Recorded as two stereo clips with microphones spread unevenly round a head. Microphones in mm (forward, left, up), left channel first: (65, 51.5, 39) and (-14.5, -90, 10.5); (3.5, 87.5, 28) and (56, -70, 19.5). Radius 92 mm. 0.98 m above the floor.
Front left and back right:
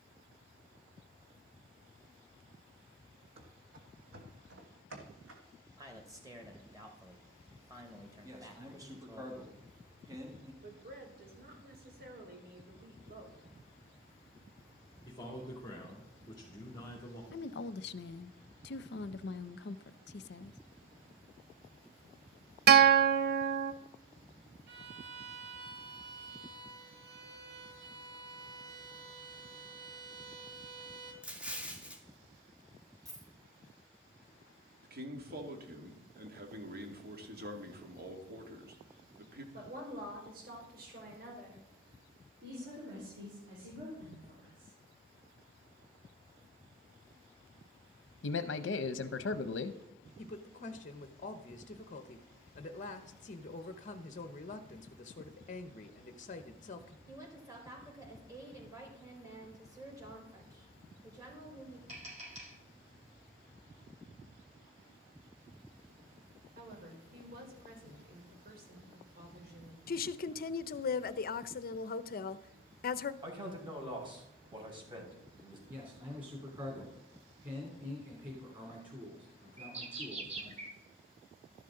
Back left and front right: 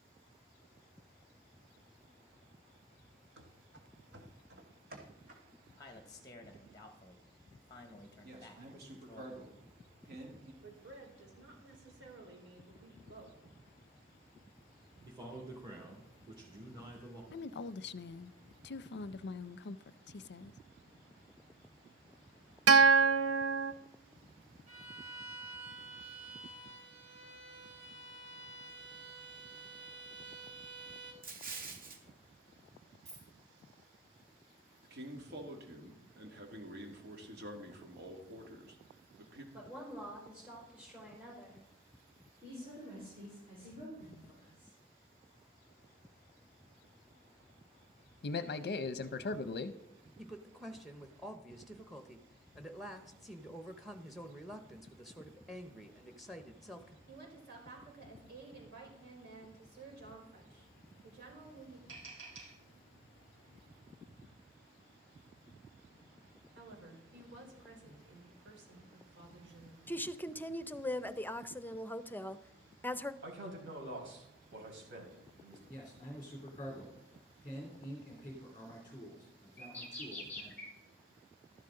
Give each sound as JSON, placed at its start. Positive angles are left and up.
{"t": 3.4, "sound": "running footsteps", "azimuth_deg": -65, "distance_m": 1.7}
{"t": 5.8, "sound": "a man speaking", "azimuth_deg": 175, "distance_m": 1.4}
{"t": 8.2, "sound": "a man speaking", "azimuth_deg": -55, "distance_m": 2.5}
{"t": 10.6, "sound": "a woman speaking", "azimuth_deg": -95, "distance_m": 4.5}
{"t": 15.1, "sound": "a man speaking", "azimuth_deg": -10, "distance_m": 2.5}
{"t": 17.3, "sound": "a woman speaking", "azimuth_deg": 90, "distance_m": 0.5}
{"t": 22.7, "sound": "a guitar", "azimuth_deg": -95, "distance_m": 0.6}
{"t": 24.7, "sound": "a violin", "azimuth_deg": -125, "distance_m": 2.5}
{"t": 31.2, "sound": "an explosion", "azimuth_deg": -40, "distance_m": 1.9}
{"t": 33.0, "sound": "a dropped coin", "azimuth_deg": -50, "distance_m": 6.0}
{"t": 34.8, "sound": "a man speaking", "azimuth_deg": -100, "distance_m": 2.0}
{"t": 39.5, "sound": "a woman speaking", "azimuth_deg": -155, "distance_m": 5.0}
{"t": 42.4, "sound": "a woman speaking", "azimuth_deg": -135, "distance_m": 4.5}
{"t": 48.2, "sound": "a man speaking", "azimuth_deg": 80, "distance_m": 0.6}
{"t": 50.2, "sound": "a woman speaking", "azimuth_deg": 15, "distance_m": 0.9}
{"t": 57.1, "sound": "a woman speaking", "azimuth_deg": -50, "distance_m": 5.0}
{"t": 61.9, "sound": "tapping", "azimuth_deg": -70, "distance_m": 6.0}
{"t": 66.5, "sound": "a woman speaking", "azimuth_deg": -90, "distance_m": 3.5}
{"t": 69.9, "sound": "a woman speaking", "azimuth_deg": 30, "distance_m": 0.7}
{"t": 73.2, "sound": "a man speaking", "azimuth_deg": -60, "distance_m": 5.0}
{"t": 75.7, "sound": "a man speaking", "azimuth_deg": 180, "distance_m": 2.5}
{"t": 79.6, "sound": "a bird", "azimuth_deg": -170, "distance_m": 1.8}